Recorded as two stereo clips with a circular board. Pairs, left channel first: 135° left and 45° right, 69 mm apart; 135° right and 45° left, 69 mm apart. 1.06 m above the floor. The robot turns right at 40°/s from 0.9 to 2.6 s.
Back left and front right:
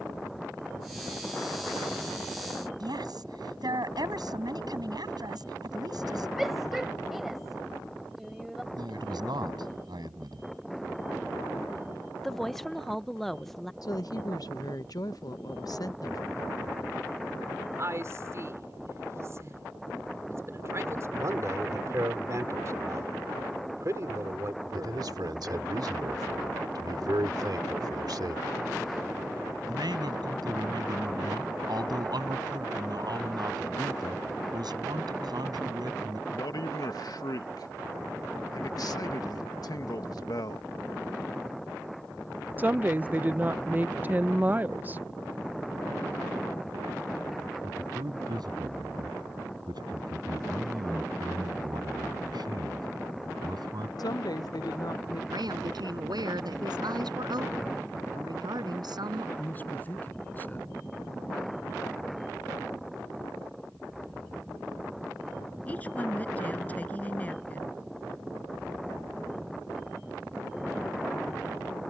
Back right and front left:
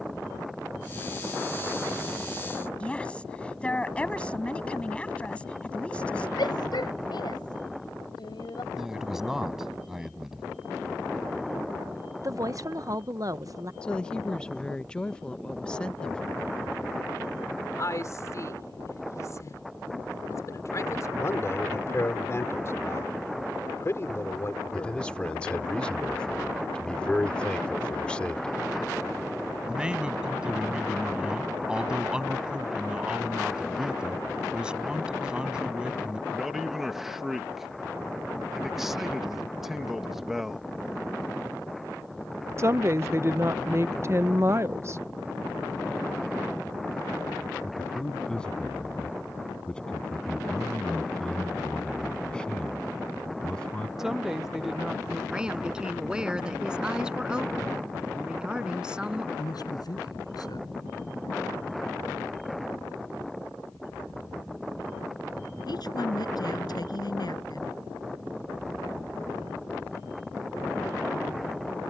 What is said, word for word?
Yes, there are ever so many coming after us, at least as... This is good to read it. Do you like it? It was not, I admitted. The voice from the hall below was loud. So the Hebrews were very joyful at what was sent them. I see, he said. It's been a trifle to... One day, a pair of bantams arrived. Pretty little white birds. And his friends had reason to be very thankful for their Savior. The name of Kukurumigamami, although unrecorded in the Almanac of Yucca, was once fondly written. Not even a shriek. And excitedly tingled his bell. Some days they did not make ten miles. Some days they did not make... Graham became aware that his eyes were open, regarding some... Yes, this is, he said. Each one went down taking a napkin.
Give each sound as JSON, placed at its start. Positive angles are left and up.
{"t": 2.8, "sound": "a woman speaking", "azimuth_deg": -60}
{"t": 6.4, "sound": "a shout", "azimuth_deg": -130}
{"t": 8.7, "sound": "a man speaking", "azimuth_deg": -40}
{"t": 12.2, "sound": "a woman speaking", "azimuth_deg": 50}
{"t": 13.8, "sound": "a woman speaking", "azimuth_deg": 150}
{"t": 17.8, "sound": "a woman speaking", "azimuth_deg": -90}
{"t": 21.2, "sound": "a man speaking", "azimuth_deg": -85}
{"t": 24.7, "sound": "a man speaking", "azimuth_deg": -60}
{"t": 29.7, "sound": "a man speaking", "azimuth_deg": -30}
{"t": 36.3, "sound": "a man speaking", "azimuth_deg": 130}
{"t": 42.6, "sound": "a woman speaking", "azimuth_deg": 10}
{"t": 47.6, "sound": "a man speaking", "azimuth_deg": -55}
{"t": 54.0, "sound": "a woman speaking", "azimuth_deg": 130}
{"t": 55.3, "sound": "a woman speaking", "azimuth_deg": -30}
{"t": 59.4, "sound": "a man speaking", "azimuth_deg": -160}
{"t": 65.7, "sound": "a woman speaking", "azimuth_deg": -155}